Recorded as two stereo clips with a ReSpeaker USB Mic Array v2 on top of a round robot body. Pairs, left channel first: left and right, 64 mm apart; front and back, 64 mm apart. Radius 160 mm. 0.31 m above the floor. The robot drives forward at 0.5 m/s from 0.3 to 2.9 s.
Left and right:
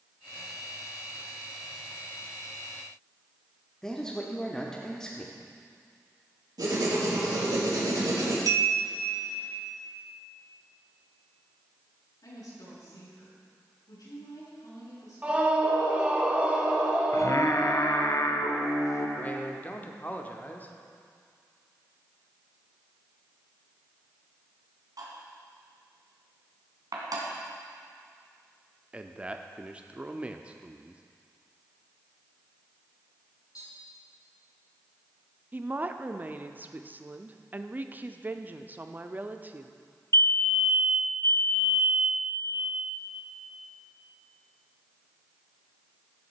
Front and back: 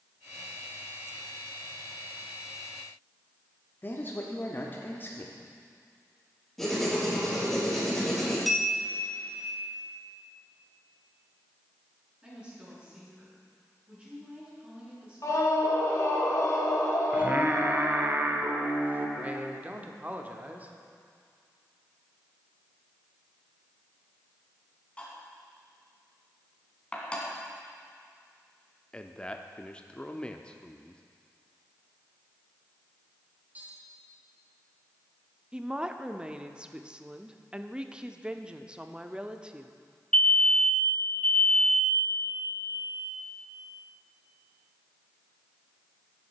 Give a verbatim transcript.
That is what you are not to ask me. I must go and see her. Would you mind calling at the store? Ray, don't apologize. And that finished the romance, Louise. He might remain in Switzerland and wreak his vengeance on my relatives.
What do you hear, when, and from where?
3.8 s a man speaking: 15° left, 1.4 m
6.6 s writing: 85° right, 5.5 m
8.5 s a bell: 90° right, 4 m
12.2 s a woman speaking: 105° left, 5.5 m
15.2 s a scream: 20° right, 3 m
17.1 s singing: 120° left, 1.0 m
19.2 s a man speaking: 135° left, 1.5 m
25.0 s cutlery clinking: 70° right, 2.5 m
28.9 s a man speaking: 50° right, 0.9 m
33.5 s tapping: 115° left, 5 m
35.5 s a woman speaking: 120° right, 1.0 m
40.1 s a fire alarm: 65° left, 3.5 m